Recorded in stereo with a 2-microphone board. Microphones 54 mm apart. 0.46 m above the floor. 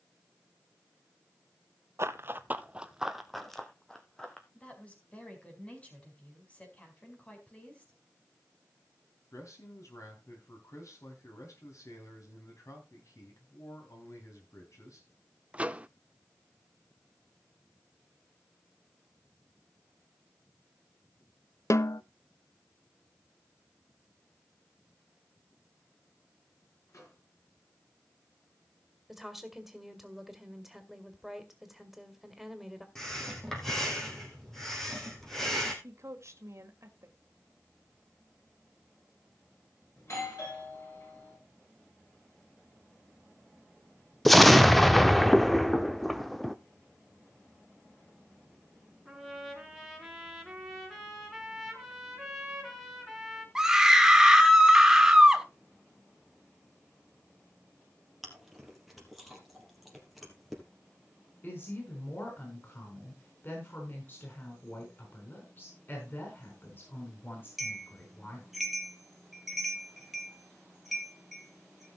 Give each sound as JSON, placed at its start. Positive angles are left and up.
{"t": 2.0, "sound": "running footsteps", "side_deg": -55, "distance_m": 0.7}
{"t": 4.5, "sound": "a woman speaking", "side_deg": 25, "distance_m": 4.0}
{"t": 9.3, "sound": "a man speaking", "side_deg": 70, "distance_m": 4.0}
{"t": 15.5, "sound": "a microwave", "side_deg": -25, "distance_m": 0.5}
{"t": 21.7, "sound": "a snare drum", "side_deg": 65, "distance_m": 0.5}
{"t": 26.9, "sound": "a microwave", "side_deg": 60, "distance_m": 4.5}
{"t": 29.1, "sound": "a woman speaking", "side_deg": -5, "distance_m": 1.9}
{"t": 33.0, "sound": "breathing", "side_deg": 5, "distance_m": 3.0}
{"t": 35.8, "sound": "a woman speaking", "side_deg": -60, "distance_m": 1.5}
{"t": 40.0, "sound": "a doorbell", "side_deg": 65, "distance_m": 8.0}
{"t": 44.2, "sound": "an explosion", "side_deg": 5, "distance_m": 0.6}
{"t": 49.0, "sound": "a trumpet", "side_deg": 0, "distance_m": 4.0}
{"t": 53.5, "sound": "a scream", "side_deg": -10, "distance_m": 1.5}
{"t": 58.2, "sound": "chewing", "side_deg": 0, "distance_m": 3.0}
{"t": 61.4, "sound": "a woman speaking", "side_deg": 40, "distance_m": 4.5}
{"t": 67.6, "sound": "a bell", "side_deg": 0, "distance_m": 2.5}